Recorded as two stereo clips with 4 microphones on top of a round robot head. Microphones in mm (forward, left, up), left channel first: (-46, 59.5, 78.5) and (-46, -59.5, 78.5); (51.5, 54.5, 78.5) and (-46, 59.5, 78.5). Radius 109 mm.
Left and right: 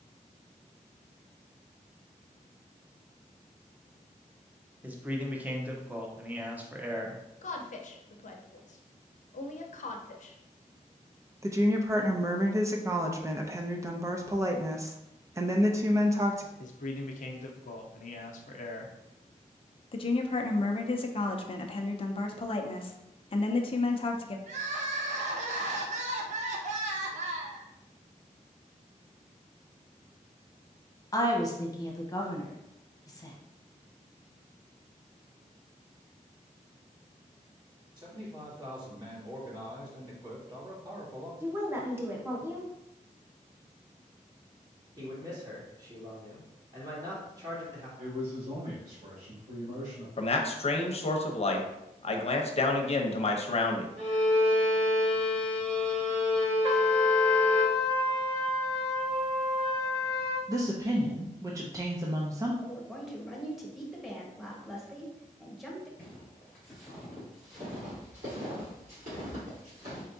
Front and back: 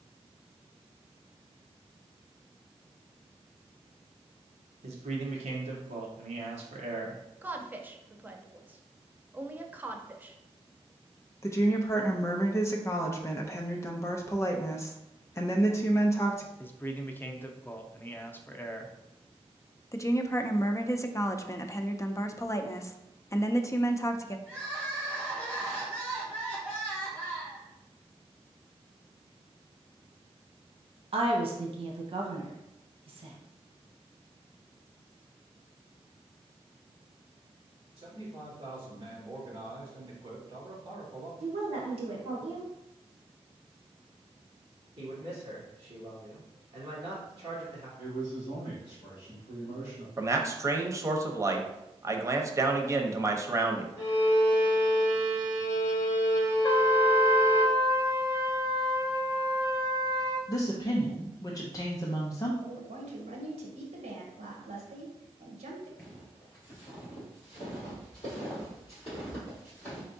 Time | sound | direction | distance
4.8 | a man speaking | 165° right | 0.9 m
7.4 | a woman speaking | 105° left | 0.7 m
11.4 | a woman speaking | 45° right | 0.5 m
16.6 | a man speaking | 70° left | 0.6 m
19.9 | a woman speaking | 55° left | 0.5 m
24.5 | crying | 105° right | 0.5 m
31.1 | a woman speaking | 150° left | 1.0 m
38.0 | a man speaking | 140° right | 1.8 m
41.4 | a woman speaking | 160° right | 1.3 m
45.0 | a man speaking | 140° right | 2.0 m
48.0 | a man speaking | 55° right | 2 m
50.2 | a man speaking | 120° left | 0.8 m
54.0 | a violin | 55° right | 1.7 m
56.6 | a trumpet | 50° right | 0.6 m
60.5 | a woman speaking | 40° right | 0.5 m
62.6 | a woman speaking | straight behind | 1.3 m
66.0 | footsteps | 50° left | 1.4 m